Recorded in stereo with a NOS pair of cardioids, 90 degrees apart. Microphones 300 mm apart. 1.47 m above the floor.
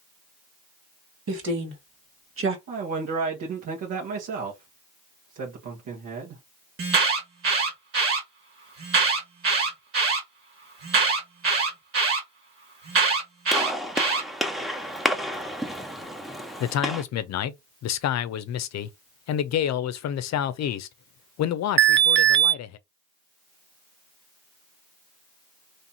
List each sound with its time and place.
1.3 s a woman speaking: 55° right, 2.5 m; by 2.6 s 40° right, 1.2 m
2.7 s a man speaking: 65° right, 1.5 m
6.8 s an alarm: 45° right, 1.9 m
13.5 s a gunshot: straight ahead, 1.1 m
16.6 s a man speaking: 60° left, 0.6 m
21.8 s an alarm: 40° right, 0.5 m